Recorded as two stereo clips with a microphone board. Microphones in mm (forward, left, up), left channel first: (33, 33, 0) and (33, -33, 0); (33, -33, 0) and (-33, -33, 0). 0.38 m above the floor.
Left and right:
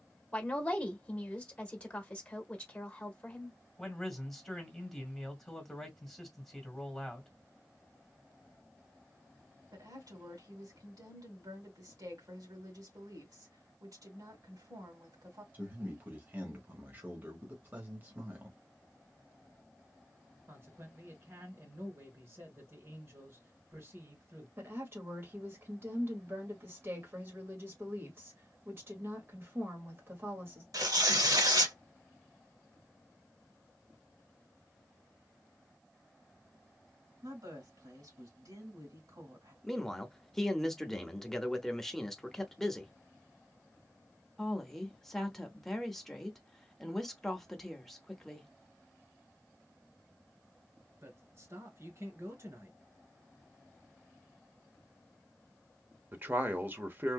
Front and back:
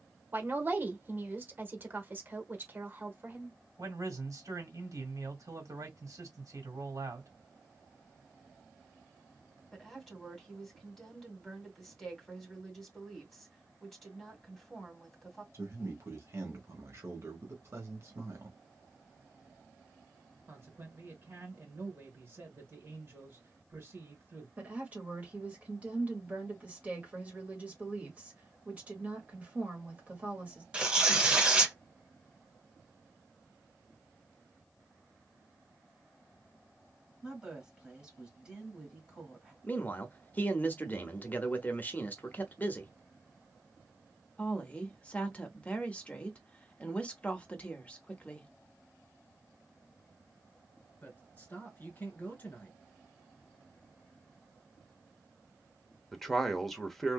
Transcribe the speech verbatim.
Quite an old lady, he mused, as he took off his coat, which Carol held for him. When risen, stir an Indian meal till of the right consistency to roll out. But afterward he was condemned and burned at the stake for his religious beliefs, which did not conform with Catholicism. Sir Henry put his hand upon my shoulder with a pleasant smile. Consequently, it can in no way be said that the angels perceive through... But afterward he was condemned and burned at the stake for his religious beliefs, which did not conform with Catholicism. My birthplace was Dinwiddie Court. Meanwhile, he and Mister Damon, together with their machinist, were kept busy. Polly sat up very straight and whisked off the tears quickly. But stop, you can't go tonight. The trials were fairly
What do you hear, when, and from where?
0.3 s a woman speaking: 150° left, 1.3 m
3.8 s a man speaking: 175° left, 1.7 m
9.7 s a woman speaking: 85° right, 2 m
15.5 s a man speaking: 145° right, 1.4 m
20.5 s a man speaking: 125° right, 2 m
24.6 s a woman speaking: 120° right, 1.9 m
30.7 s tearing paper: 105° right, 1.2 m
37.2 s a woman speaking: 100° right, 2.5 m
39.6 s a man speaking: 15° left, 0.8 m
44.4 s a woman speaking: 15° left, 0.8 m
51.0 s a man speaking: 60° right, 2 m
56.1 s a man speaking: 85° right, 0.9 m